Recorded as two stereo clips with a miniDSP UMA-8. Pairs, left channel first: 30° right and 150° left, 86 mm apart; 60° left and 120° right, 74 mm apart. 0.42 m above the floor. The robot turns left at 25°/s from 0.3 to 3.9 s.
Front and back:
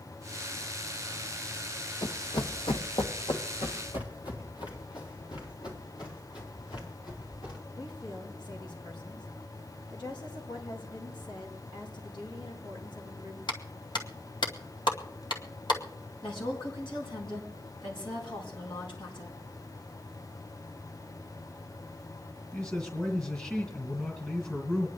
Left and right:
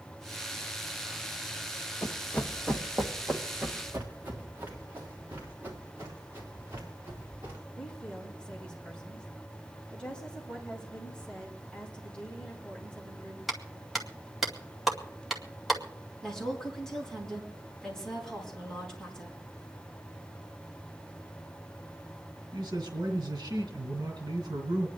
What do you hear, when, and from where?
2.0 s running footsteps: 10° left, 1.0 m; by 7.6 s 60° right, 6 m
7.7 s a woman speaking: 15° right, 3.5 m
13.5 s a clap: 30° right, 2.0 m
16.2 s a woman speaking: 20° right, 4.5 m
22.5 s a man speaking: 100° right, 2.5 m